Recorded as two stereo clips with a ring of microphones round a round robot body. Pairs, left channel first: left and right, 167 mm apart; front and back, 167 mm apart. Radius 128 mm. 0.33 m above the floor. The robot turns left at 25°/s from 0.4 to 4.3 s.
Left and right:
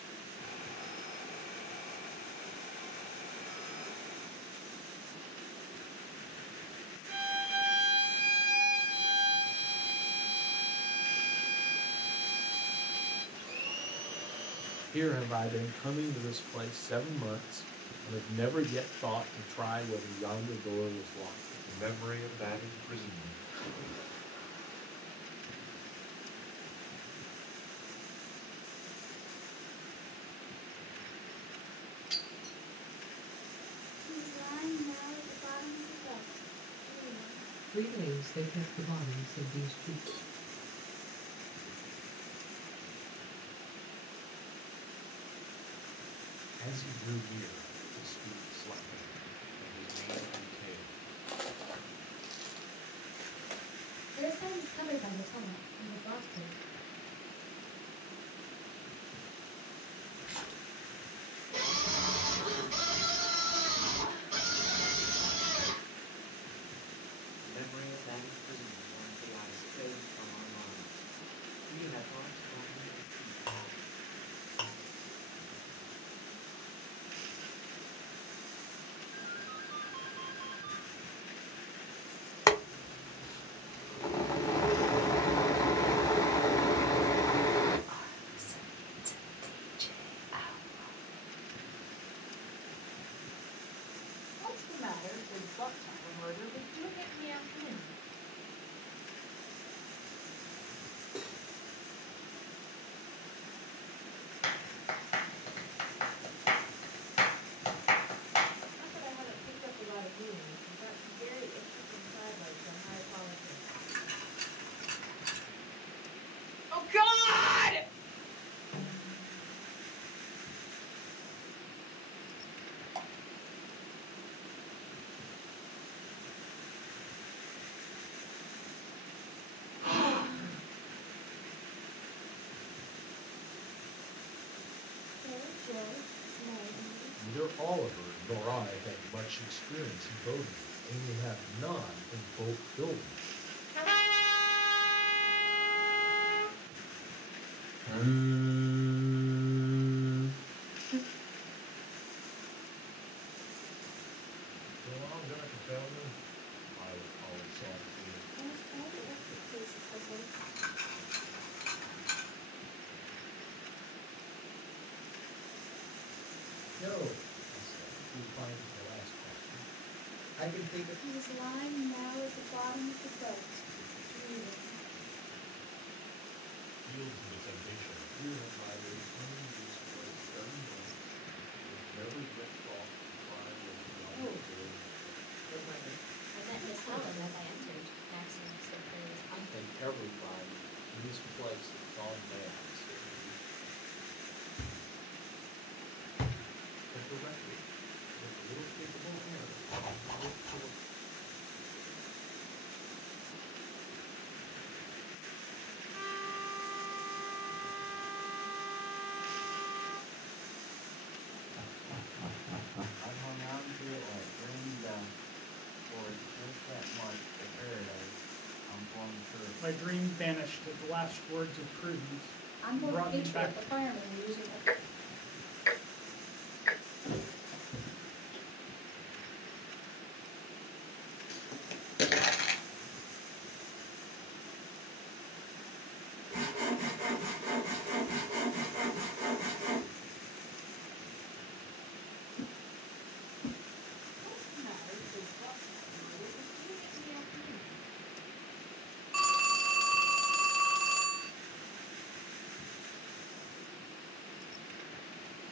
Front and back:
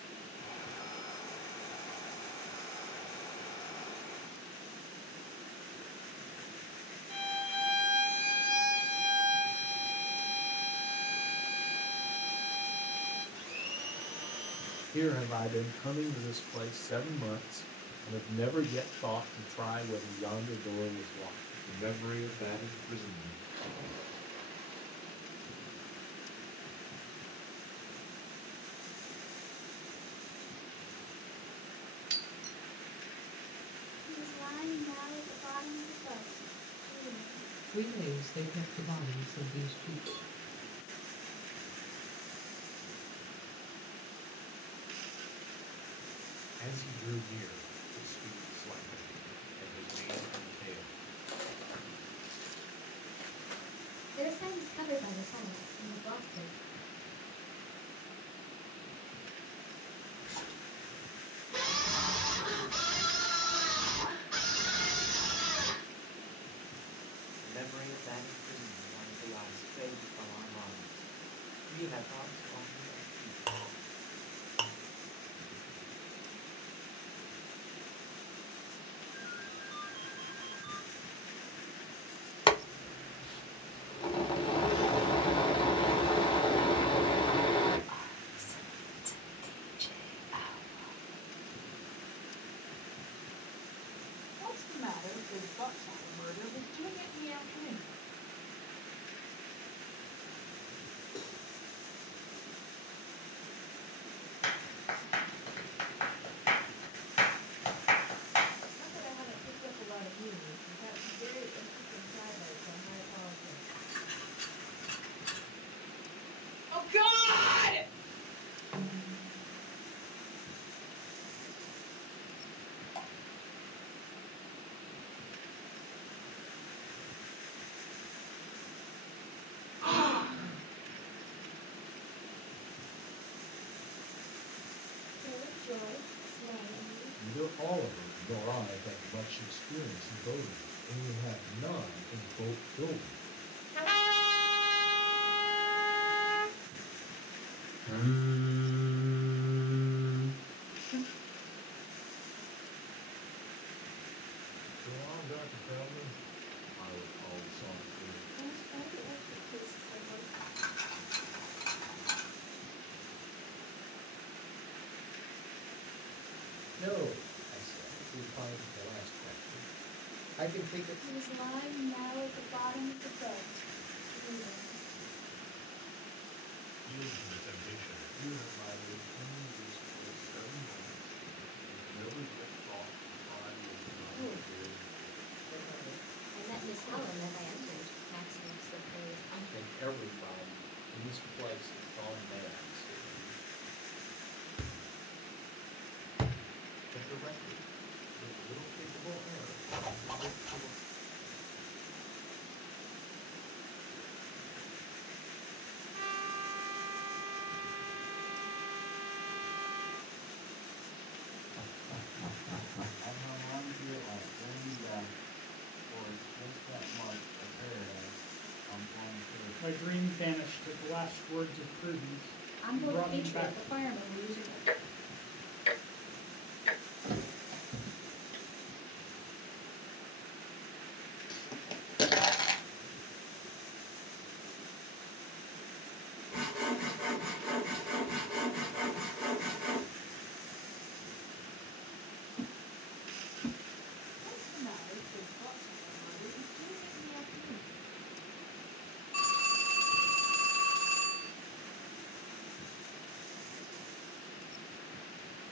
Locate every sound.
7.1 s a violin: 115° right, 0.9 m
13.3 s a blender: 115° right, 1.2 m
14.9 s a man speaking: 15° right, 0.8 m
21.7 s a man speaking: 15° right, 1.4 m
23.4 s a splash: 150° left, 1.4 m
32.1 s breaking glass: 175° right, 0.8 m
34.1 s a woman speaking: 90° right, 1.2 m
37.7 s a woman speaking: 45° left, 2 m
40.1 s a cowbell: 160° right, 1.0 m
46.6 s a man speaking: 60° left, 0.9 m
49.9 s footsteps: 55° left, 1.1 m; by 53.7 s 45° right, 1.6 m
54.2 s a woman speaking: 45° left, 2 m
60.2 s a splash: 10° right, 1.2 m
61.5 s a scream: 80° right, 1.9 m
67.4 s a man speaking: 70° left, 1.3 m
73.5 s a clink: 145° left, 0.5 m
79.1 s a ringtone: 55° right, 1.4 m
82.5 s boiling: 35° left, 0.7 m
87.9 s whispering: 35° right, 2.0 m
94.4 s a woman speaking: 30° left, 1.4 m
101.2 s cutlery clinking: 10° right, 0.5 m
104.4 s a clap: 45° left, 1.7 m
108.8 s a woman speaking: 40° right, 2 m
113.7 s a dropped coin: 55° right, 1.5 m
116.7 s a shout: straight behind, 1.7 m
118.7 s a snare drum: 100° left, 0.7 m
123.0 s dripping: 40° right, 0.5 m
129.8 s a gasp: 150° right, 0.6 m
135.2 s a woman speaking: 45° left, 2 m
137.2 s a man speaking: 5° right, 1.0 m
143.8 s a trumpet: 45° left, 1.0 m
147.9 s singing: 45° right, 1.9 m
154.8 s a man speaking: 10° right, 1.3 m
158.4 s a woman speaking: 170° right, 0.9 m
160.3 s a dropped coin: 65° left, 1.1 m
166.8 s a man speaking: 140° left, 1.4 m
171.0 s a woman speaking: 50° left, 1.9 m
176.9 s a man speaking: 110° right, 1.2 m
178.2 s a man speaking: 55° right, 2.0 m
184.1 s a woman speaking: 35° left, 1.7 m
186.3 s a woman speaking: 65° right, 1.5 m
189.3 s a man speaking: 45° left, 1.2 m
194.6 s a thud: 120° left, 1.1 m
196.9 s a man speaking: 45° left, 1.1 m
199.7 s a zipper: 95° left, 1.5 m
205.9 s a trumpet: 175° right, 1.7 m
211.6 s laughter: 45° right, 0.9 m
213.0 s a man speaking: 20° left, 1.9 m
219.6 s a man speaking: 5° left, 1.1 m
222.6 s a woman speaking: 30° left, 1.8 m
224.7 s ticking: 30° left, 0.6 m
227.0 s a thud: 145° left, 0.7 m
231.3 s a pop: 65° left, 0.6 m
236.3 s sawing: 100° right, 1.3 m
242.4 s a whoosh: 85° left, 0.6 m
244.2 s a woman speaking: 60° right, 1.7 m
249.1 s a phone ringing: straight ahead, 1.2 m